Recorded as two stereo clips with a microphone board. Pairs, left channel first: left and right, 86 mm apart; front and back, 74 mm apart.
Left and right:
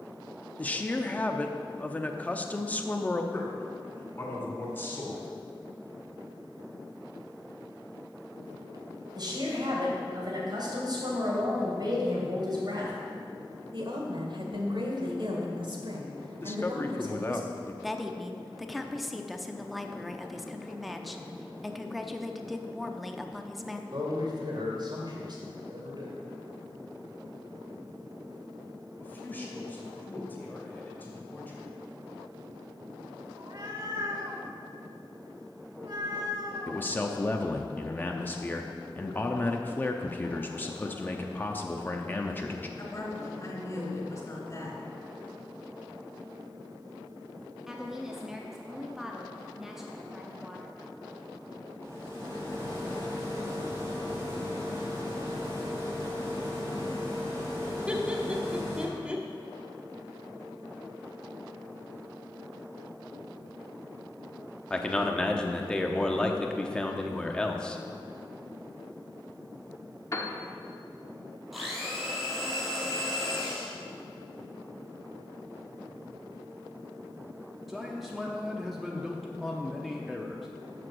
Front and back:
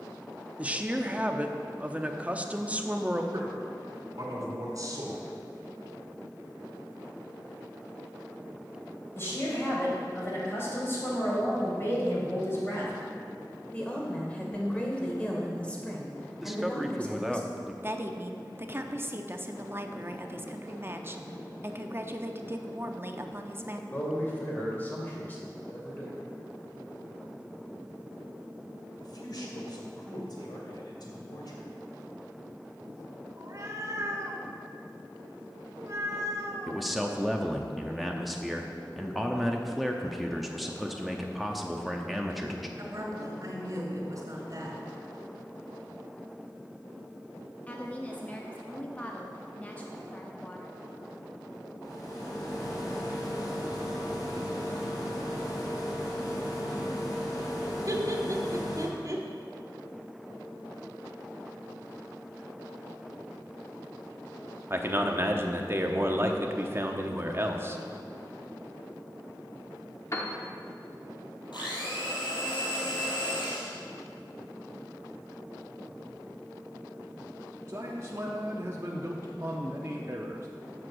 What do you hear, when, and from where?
0.6 s a woman speaking: 140° left, 0.6 m
3.3 s a man speaking: 150° left, 2.5 m
9.2 s a woman speaking: 55° right, 3 m
13.7 s a woman speaking: 70° right, 1.8 m
16.4 s a man speaking: 100° left, 0.6 m
17.8 s a woman speaking: straight behind, 0.6 m
23.9 s a man speaking: 65° right, 2.5 m
29.0 s a man speaking: 20° left, 2.5 m
33.4 s a cat meowing: 130° right, 1.0 m
36.7 s a man speaking: 95° left, 0.5 m
42.8 s a woman speaking: 140° left, 2.5 m
47.7 s a woman speaking: 15° right, 0.8 m
51.8 s a rattle: 30° right, 3 m
57.9 s laughter: 165° right, 1.1 m
64.7 s a man speaking: 165° left, 0.8 m
70.1 s a piano: 40° left, 0.9 m
71.5 s a blender: straight ahead, 3 m
77.7 s a man speaking: straight behind, 0.6 m